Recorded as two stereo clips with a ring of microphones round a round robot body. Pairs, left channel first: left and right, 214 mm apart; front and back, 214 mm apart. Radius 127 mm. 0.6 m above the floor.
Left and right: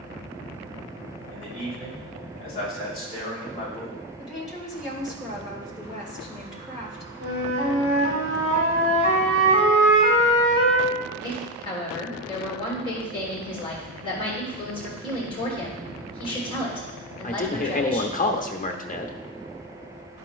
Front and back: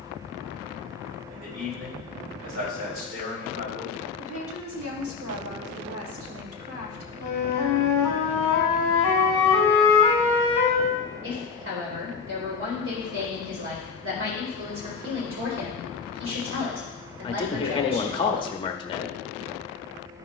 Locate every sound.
1.3 s a man speaking: 155° left, 3.5 m
4.2 s a woman speaking: straight behind, 2.5 m
7.2 s a flute: 140° right, 5 m
11.2 s a woman speaking: 155° left, 2.5 m
17.2 s a man speaking: 60° left, 1.1 m